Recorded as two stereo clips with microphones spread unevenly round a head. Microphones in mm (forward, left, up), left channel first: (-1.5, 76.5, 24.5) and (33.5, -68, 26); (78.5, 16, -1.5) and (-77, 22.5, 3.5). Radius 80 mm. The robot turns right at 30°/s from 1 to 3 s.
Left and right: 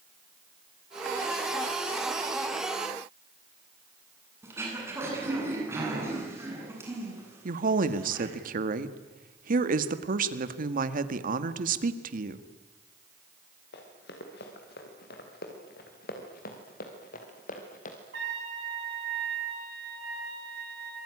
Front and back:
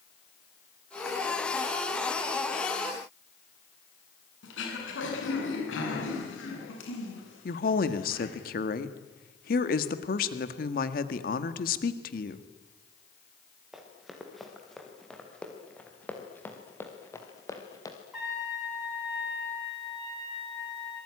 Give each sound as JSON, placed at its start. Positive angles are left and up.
{"t": 4.4, "sound": "throat clearing", "azimuth_deg": -5, "distance_m": 8.5}
{"t": 7.5, "sound": "a woman speaking", "azimuth_deg": -45, "distance_m": 1.8}
{"t": 13.7, "sound": "running footsteps", "azimuth_deg": 90, "distance_m": 5.5}
{"t": 18.1, "sound": "a trumpet", "azimuth_deg": -95, "distance_m": 7.0}